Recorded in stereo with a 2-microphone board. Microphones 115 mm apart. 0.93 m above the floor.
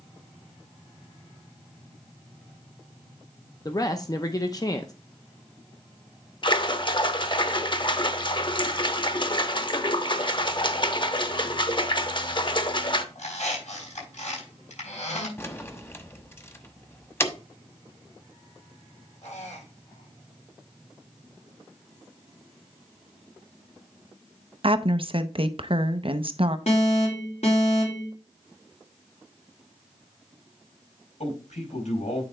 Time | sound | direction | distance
3.6 | a man speaking | 30° left (ahead or behind) | 0.7 m
6.4 | a splash | 45° left (ahead or behind) | 0.7 m
13.2 | a squeak | 85° left | 5 m
15.4 | keys jangling | 20° left (ahead or behind) | 0.9 m
19.2 | a squeak | 70° left (ahead or behind) | 6.5 m
24.6 | a woman speaking | 50° right (ahead or behind) | 0.7 m
26.7 | an alarm | 70° left (ahead or behind) | 2.5 m
31.2 | a man speaking | 80° left | 4.5 m